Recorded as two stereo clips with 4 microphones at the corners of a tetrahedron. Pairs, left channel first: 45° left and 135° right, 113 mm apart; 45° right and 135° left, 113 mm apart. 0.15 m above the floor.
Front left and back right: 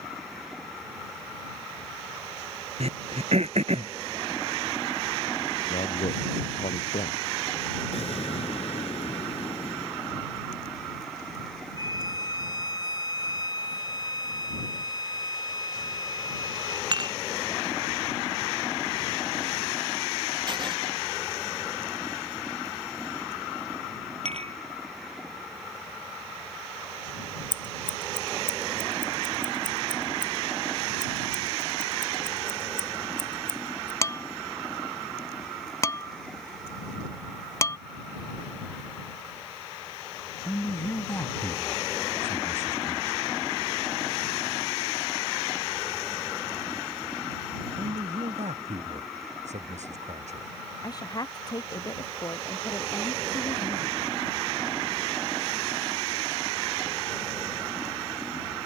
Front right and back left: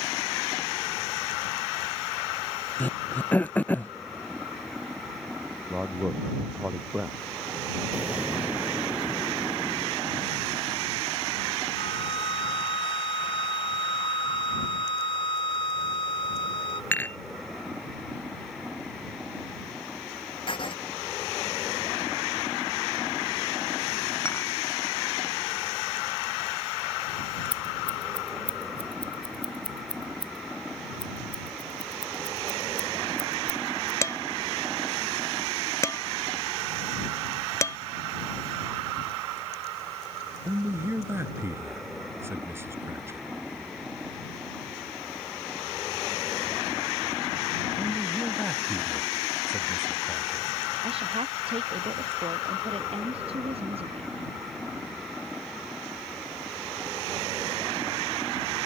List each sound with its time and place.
2.8 s throat clearing: 120° right
5.7 s a man speaking: 50° left
7.9 s an explosion: 55° left
11.8 s a violin: 5° right
16.9 s dishes clattering: 110° right
20.5 s writing: 90° right
24.2 s dishes clattering: 115° right
27.5 s scissors: 175° left
34.0 s dishes clattering: straight ahead
40.5 s a man speaking: 90° left
47.8 s a man speaking: 135° right
50.8 s a woman speaking: 100° left